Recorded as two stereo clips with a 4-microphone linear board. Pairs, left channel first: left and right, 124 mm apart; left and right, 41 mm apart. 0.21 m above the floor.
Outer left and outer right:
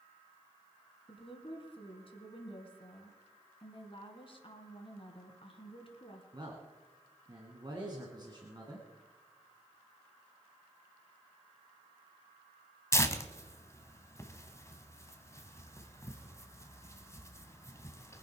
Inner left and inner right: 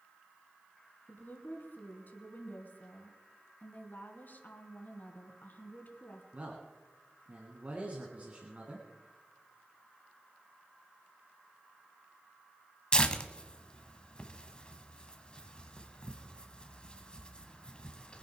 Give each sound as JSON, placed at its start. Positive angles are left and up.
{"t": 1.1, "sound": "a woman speaking", "side_deg": 45, "distance_m": 2.5}
{"t": 6.3, "sound": "a man speaking", "side_deg": -35, "distance_m": 2.0}
{"t": 12.9, "sound": "tearing paper", "side_deg": 25, "distance_m": 1.3}